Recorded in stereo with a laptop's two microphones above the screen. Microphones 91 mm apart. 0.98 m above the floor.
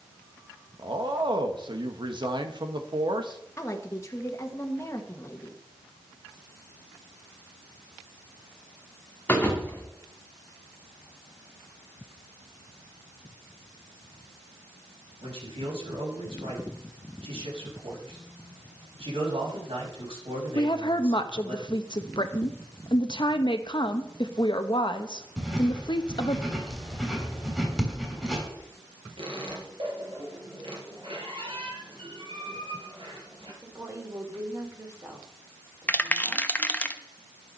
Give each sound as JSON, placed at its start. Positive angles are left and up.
{"t": 0.8, "sound": "a man speaking", "side_deg": -60, "distance_m": 1.4}
{"t": 3.6, "sound": "a woman speaking", "side_deg": 30, "distance_m": 1.5}
{"t": 9.3, "sound": "a thud", "side_deg": 20, "distance_m": 2.5}
{"t": 15.2, "sound": "a man speaking", "side_deg": -85, "distance_m": 6.0}
{"t": 20.6, "sound": "a woman speaking", "side_deg": 60, "distance_m": 1.1}
{"t": 25.4, "sound": "writing", "side_deg": 0, "distance_m": 3.0}
{"t": 29.2, "sound": "a squeak", "side_deg": -80, "distance_m": 4.5}
{"t": 33.6, "sound": "a woman speaking", "side_deg": -35, "distance_m": 3.5}
{"t": 35.9, "sound": "a rattle", "side_deg": 20, "distance_m": 0.9}